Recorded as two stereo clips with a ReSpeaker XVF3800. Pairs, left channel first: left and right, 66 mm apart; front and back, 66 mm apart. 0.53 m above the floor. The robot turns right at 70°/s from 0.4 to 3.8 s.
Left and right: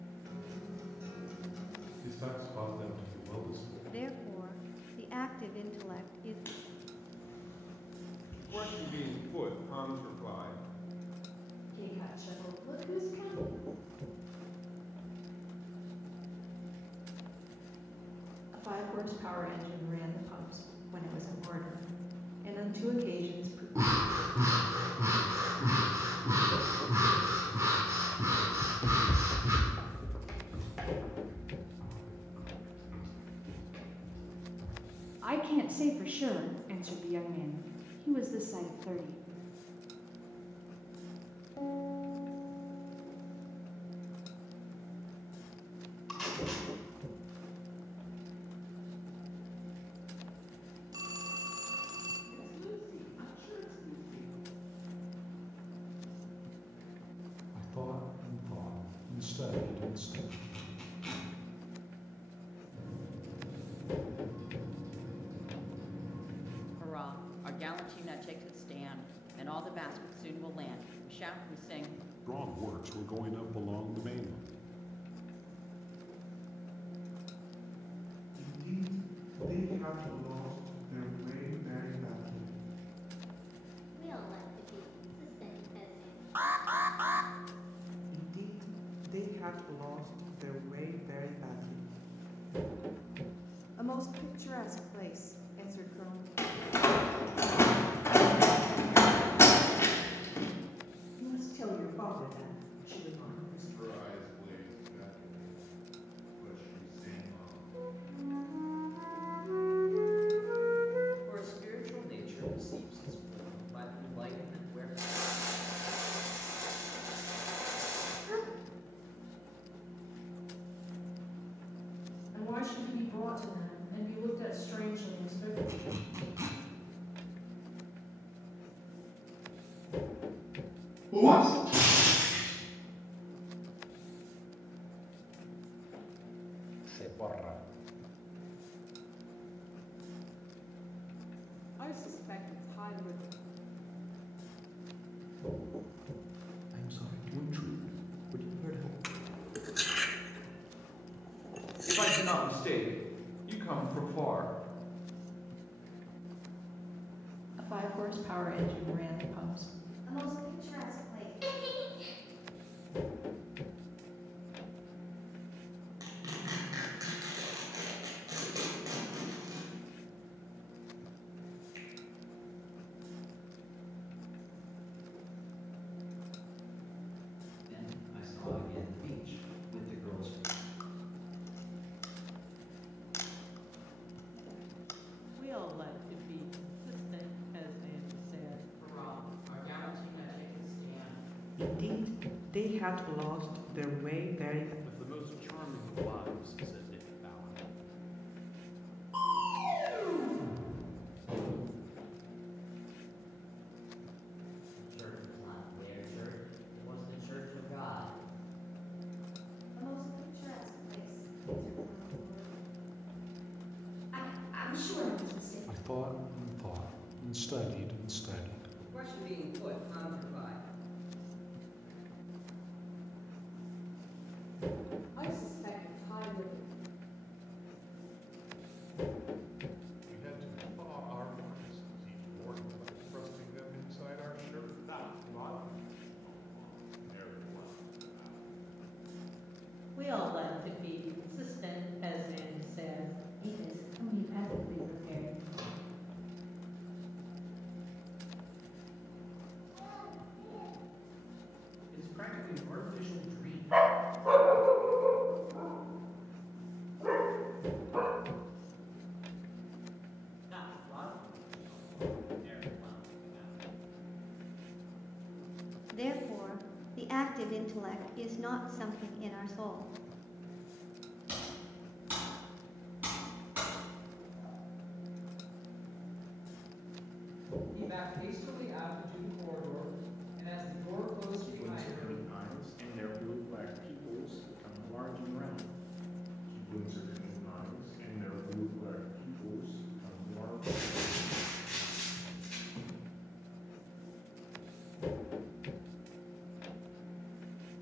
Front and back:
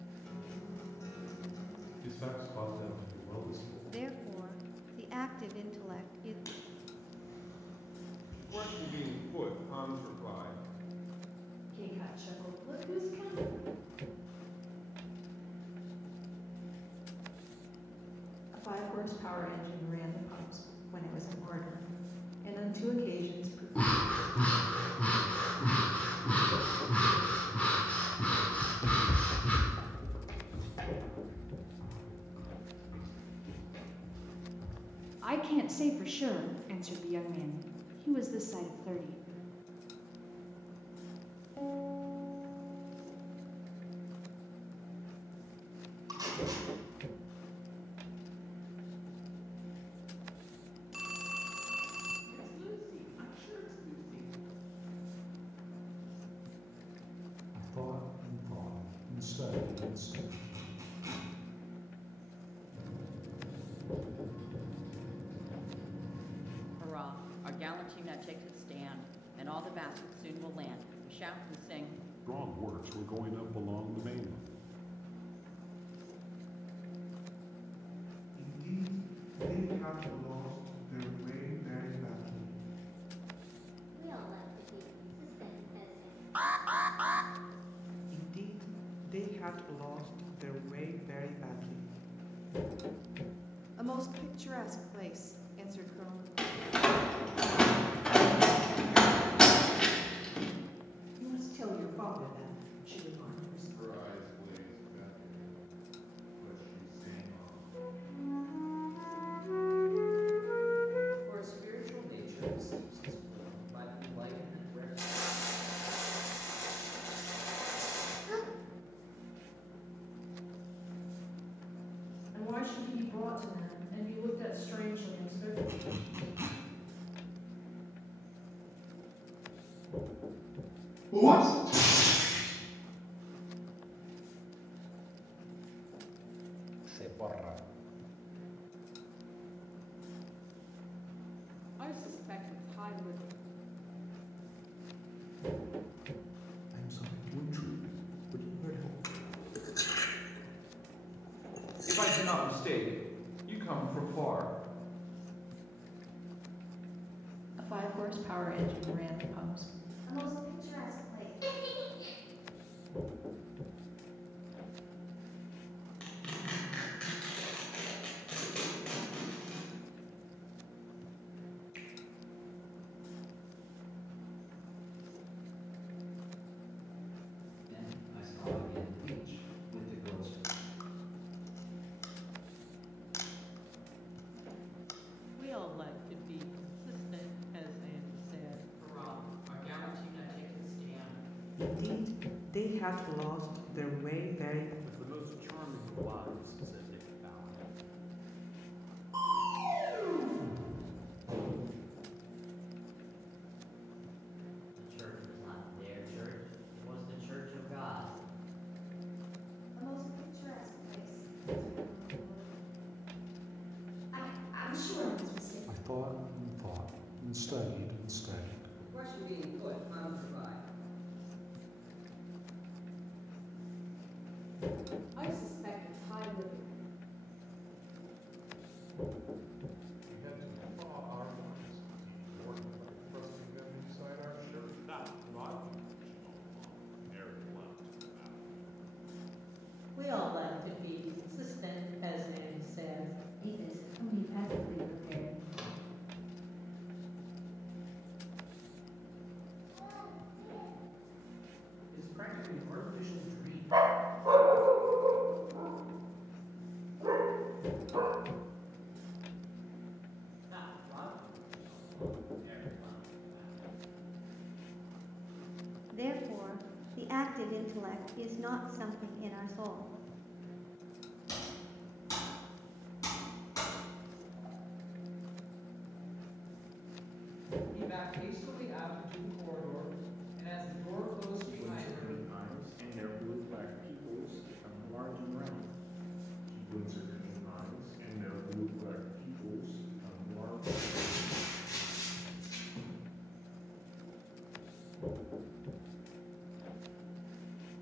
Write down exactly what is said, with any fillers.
Besides fundamentally well-disciplined. Therefore, the active intellect is. Question being put, Hans replied. King Hut chuckled, look who's coming. A five horsepower engine ran the pumps when it was in order, and on two occasions I can't say for sure, answered the young man. He was this side of thirty. It's Lucy. I'm sure it's Lucy. I thought and thought and studied and studied. Hurrah! Our gallant team now takes its stand, and all the baskets soon will land. We shout, we sing. Strong works were going up along the mainland. Indeed, they have lost their way very badly. We all left the gate, suspecting peasants. Indeed, they had lost their way very badly. A most picturesque place, answered Colonel. You must tell your father that, she remarked. Her eyes blazed badly, but she sang on. For a spiritual nature receives its form by the enlightenment wherefore. And why should he be brought to them and be looked at strangely and spoken to? What? Se porra. I suspect it's high living. I'm sorry to intrude. Would you care to help? If I cannot mistake, you come from far. A five horsepower engine ran the pumps. A most picturesque place. Then I saw again the beach with the girls. We all left the beat, consistent as Andy said. Hurrah! Our gallant team now takes its stand. Indeed, they had lost their way very badly. With the most charming of wives, said Dick, bowing. The church was not their church, it was the church of God. A most picturesque place, answered Colonel Ford. I, I'm sure I was mistaken. I thought and thought and studied and studied. Question being put, Hans replied. I suspect it's high living. We had to thaw our harnesses each morning by thrusting them inside our shirt. That's what I do, she moaned along, Mary flounced them after me. We all left the beat, consistent as Andy said. Avis, come when you pack and be prepared. It is practically an artificial dream. That's what I do, she moaned along, Mary flounced them after me. Therefore, the active intellect is not something in our soul. He backed hastily out into the corridor, and as the door closed she behind her, her green eyes, and their blue-black pupils become large and round. She blinks her green eyes, and their blue-black pupils become large and round.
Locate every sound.
0.2 s a guitar: 80° right, 2 m; by 1.9 s 25° left, 2 m
2.0 s a man speaking: 80° right, 2.5 m; by 3.8 s 45° left, 2.5 m
3.9 s a woman speaking: 115° left, 0.6 m
6.5 s writing: 35° left, 2 m
8.4 s a man speaking: 40° left, 1.3 m
11.7 s a woman speaking: 105° left, 1.9 m
18.5 s a woman speaking: 40° right, 1.5 m
23.8 s breathing: 65° right, 1.8 m
28.6 s running footsteps: 45° left, 1.2 m; by 34.8 s 25° right, 5 m
35.2 s a woman speaking: 105° right, 0.7 m
41.6 s a piano: 65° left, 0.9 m
46.1 s tape being pulled: straight behind, 3 m
50.9 s a phone ringing: 95° right, 0.6 m
52.3 s a woman speaking: 95° left, 1.2 m
57.5 s a man speaking: 165° right, 1.9 m
60.3 s a zipper: 170° left, 1.6 m
62.7 s a microwave: 55° right, 3 m
66.8 s a woman speaking: 145° left, 0.6 m
72.3 s a man speaking: 170° right, 0.8 m
78.4 s a man speaking: 55° right, 4.5 m
84.0 s a woman speaking: 165° left, 1.0 m
86.3 s an alarm: 125° right, 0.5 m
88.1 s a man speaking: 70° right, 1.1 m
93.8 s a woman speaking: 100° left, 0.9 m
96.4 s a door slam: 70° left, 1.0 m
101.2 s a woman speaking: 115° left, 1.6 m
103.7 s a man speaking: 10° left, 4.5 m
107.7 s a flute: 55° right, 0.9 m
111.3 s a man speaking: 170° left, 1.9 m
115.0 s frying: 50° right, 4.5 m
118.3 s a gasp: 110° right, 0.8 m
122.3 s a woman speaking: 55° left, 3.5 m
125.7 s a zipper: 130° right, 1.1 m
131.1 s breaking glass: 35° right, 4.5 m
136.9 s a man speaking: 130° left, 0.6 m
141.8 s a woman speaking: 120° left, 1.0 m
146.7 s a man speaking: 30° right, 1.3 m
149.0 s cutlery clinking: straight ahead, 0.6 m
151.9 s a man speaking: 45° left, 1.7 m
157.6 s a woman speaking: 130° right, 1.3 m
160.1 s a woman speaking: 10° left, 3.5 m
161.4 s a giggle: 5° right, 3 m
166.0 s tearing paper: 70° right, 2.5 m
171.8 s a finger snap: 110° right, 2.5 m
177.7 s a man speaking: 10° left, 4 m
180.4 s a camera shutter: 40° left, 0.7 m
185.4 s a woman speaking: 120° right, 0.7 m
188.8 s a woman speaking: 90° left, 4 m
191.6 s a man speaking: 25° right, 1.2 m
194.8 s a man speaking: 150° left, 1.1 m
199.1 s crushing: 155° right, 2.5 m
204.8 s a man speaking: 95° left, 2.5 m
209.8 s a woman speaking: 30° left, 4 m
214.1 s a woman speaking: 25° left, 4 m
215.7 s a man speaking: 175° right, 1.0 m
218.8 s a man speaking: 165° right, 3.5 m
225.2 s a woman speaking: 100° left, 1.3 m
230.1 s a man speaking: 175° right, 1.6 m
234.9 s a man speaking: 100° left, 1.5 m
240.0 s a woman speaking: 145° right, 2.5 m
243.4 s a woman speaking: 35° right, 3.5 m
245.5 s a microwave: 100° right, 1.4 m
249.7 s a child speaking: 5° right, 3 m
251.9 s a man speaking: 165° left, 2.5 m
253.7 s a dog barking: 165° right, 0.8 m
260.5 s a man speaking: 170° right, 3 m
265.9 s a woman speaking: 165° left, 1.0 m
271.3 s typing on a keyboard: 30° right, 5 m
277.7 s a woman speaking: 65° right, 4 m
281.4 s a man speaking: 170° left, 1.0 m
286.5 s a man speaking: 145° left, 2.5 m
290.6 s crumpling: 10° left, 4 m